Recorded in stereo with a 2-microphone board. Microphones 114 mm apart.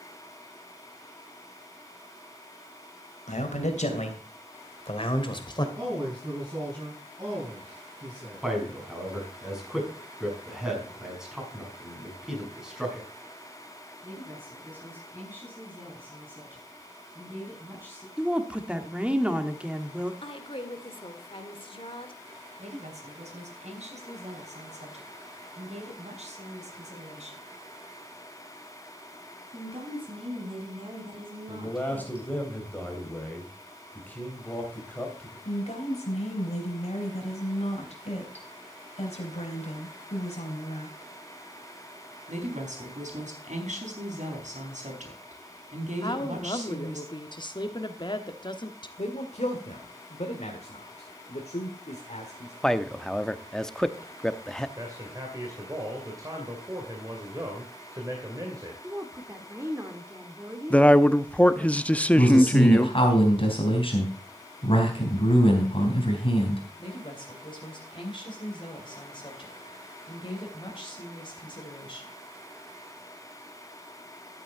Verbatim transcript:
I opened it gently. The lounge was plucked. Always, little soldier, always, he said. Huayru, however, as quick gripped the head by its topknot and repeatedly struck it. The Aggressivist was anxious and zealous on the subject, and gave it much secret. You won't put that rain on again, will you? I agree with this old friend, Mister Gerard. Lady Aggressivist was anxious and zealous on the subject, and gave it much serious consideration. In God's name, Lady Mary, that is not. When the last of them had died away, the king brought the cup to... In God's name, Lady Mary, that is not it, answered Brandon, who was on the rack. Lady Aggressivist was most anxious and zealous on the subject, and gave How it much lovely serious... it will be to sleep in a bed that doesn't... They will kill them, but it matters not. The truth is as... Huayru, however, as quick gripped the head... Best and happiest of all, the time before him was his own, to make amends it. You won't put that rain on again, will you? That I would report his decision to you. Of howling desolation, wrack and ruin upon every hand. Lady Aggressivist was most anxious and zealous on the subject, and gave it much serious consideration.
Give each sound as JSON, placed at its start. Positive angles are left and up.
{"t": 3.3, "sound": "a man speaking", "side_deg": 80, "distance_m": 2.5}
{"t": 5.8, "sound": "a man speaking", "side_deg": -35, "distance_m": 6.5}
{"t": 8.4, "sound": "a man speaking", "side_deg": -5, "distance_m": 5.5}
{"t": 14.0, "sound": "a woman speaking", "side_deg": -20, "distance_m": 5.0}
{"t": 18.2, "sound": "a woman speaking", "side_deg": -10, "distance_m": 1.5}
{"t": 20.2, "sound": "a woman speaking", "side_deg": 45, "distance_m": 1.8}
{"t": 22.6, "sound": "a woman speaking", "side_deg": -65, "distance_m": 4.5}
{"t": 29.5, "sound": "a woman speaking", "side_deg": -45, "distance_m": 4.5}
{"t": 31.5, "sound": "a man speaking", "side_deg": 15, "distance_m": 3.5}
{"t": 35.5, "sound": "a woman speaking", "side_deg": 60, "distance_m": 3.5}
{"t": 42.3, "sound": "a woman speaking", "side_deg": -80, "distance_m": 4.0}
{"t": 46.0, "sound": "a woman speaking", "side_deg": 40, "distance_m": 1.2}
{"t": 49.0, "sound": "a man speaking", "side_deg": 65, "distance_m": 1.7}
{"t": 52.6, "sound": "a man speaking", "side_deg": 5, "distance_m": 0.8}
{"t": 54.8, "sound": "a man speaking", "side_deg": -30, "distance_m": 2.5}
{"t": 58.8, "sound": "a woman speaking", "side_deg": -25, "distance_m": 1.4}
{"t": 60.7, "sound": "a man speaking", "side_deg": 10, "distance_m": 0.5}
{"t": 62.1, "sound": "a man speaking", "side_deg": 50, "distance_m": 4.0}
{"t": 66.8, "sound": "a woman speaking", "side_deg": 40, "distance_m": 3.0}